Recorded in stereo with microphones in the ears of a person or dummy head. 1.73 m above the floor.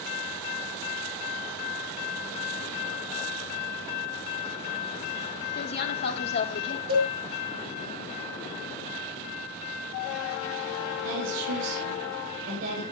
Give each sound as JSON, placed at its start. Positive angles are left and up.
{"t": 5.5, "sound": "a woman speaking", "side_deg": 70, "distance_m": 1.5}
{"t": 6.9, "sound": "a cowbell", "side_deg": -65, "distance_m": 8.5}
{"t": 11.0, "sound": "a woman speaking", "side_deg": -65, "distance_m": 3.5}